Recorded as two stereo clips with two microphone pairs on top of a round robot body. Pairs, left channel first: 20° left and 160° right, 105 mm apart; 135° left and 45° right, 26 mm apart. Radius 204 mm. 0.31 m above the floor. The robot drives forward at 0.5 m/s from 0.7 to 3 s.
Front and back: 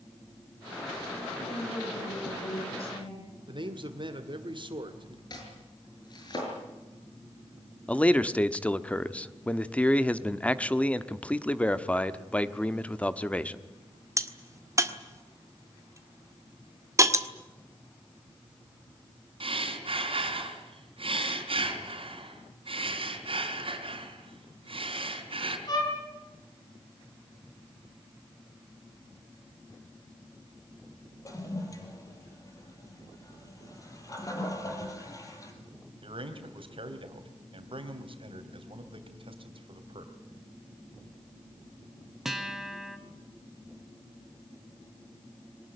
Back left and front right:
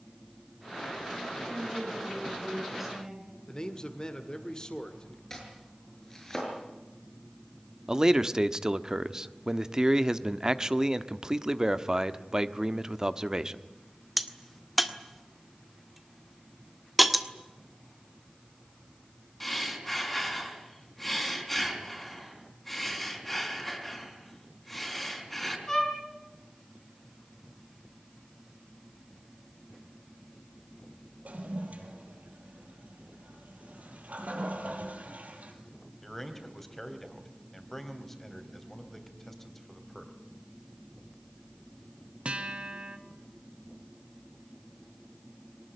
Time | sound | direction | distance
1.4 | a woman speaking | 35° left | 8.5 m
3.5 | a man speaking | 165° right | 2 m
5.3 | chopping | 65° left | 6.5 m
7.9 | a man speaking | 50° right | 1.3 m
14.2 | a crack | 125° right | 1.9 m
19.4 | breathing | 135° right | 4 m
25.7 | a violin | 65° left | 7.5 m
31.2 | a toilet flushing | 40° right | 3.5 m
36.0 | a man speaking | 140° right | 3.5 m
42.2 | a guitar | 75° right | 2.5 m